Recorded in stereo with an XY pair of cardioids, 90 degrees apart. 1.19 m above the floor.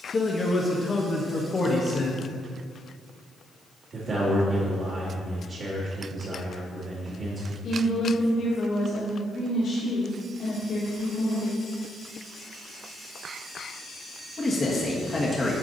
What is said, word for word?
Killinger was atonement for forty's sin. If thou wert yet alive and had cherished a desire of revenge against me, evil as the fever was of the greenish hue and appeared to be holy. What is this, a planetary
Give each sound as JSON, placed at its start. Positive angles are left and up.
{"t": 0.1, "sound": "a man speaking", "azimuth_deg": 40, "distance_m": 1.1}
{"t": 3.9, "sound": "a man speaking", "azimuth_deg": -55, "distance_m": 2.0}
{"t": 7.6, "sound": "a woman speaking", "azimuth_deg": 65, "distance_m": 3.0}
{"t": 14.4, "sound": "a man speaking", "azimuth_deg": 30, "distance_m": 1.5}